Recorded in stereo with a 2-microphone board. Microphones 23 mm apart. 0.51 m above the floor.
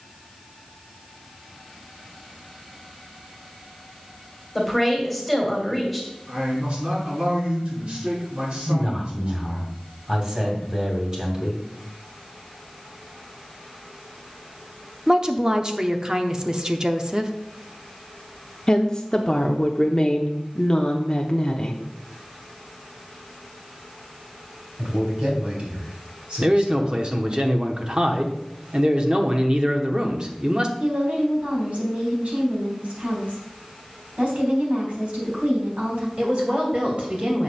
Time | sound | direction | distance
4.5 | a woman speaking | centre (ahead or behind) | 2 m
6.3 | a man speaking | 60° right (ahead or behind) | 5 m
8.7 | a man speaking | 30° right (ahead or behind) | 2.5 m
15.1 | a woman speaking | 30° right (ahead or behind) | 0.8 m
18.7 | a woman speaking | 30° left (ahead or behind) | 0.7 m
24.8 | a man speaking | 70° right (ahead or behind) | 4 m
26.4 | a man speaking | 40° right (ahead or behind) | 0.9 m
30.8 | a woman speaking | 75° right (ahead or behind) | 3 m
36.2 | a woman speaking | 60° right (ahead or behind) | 3 m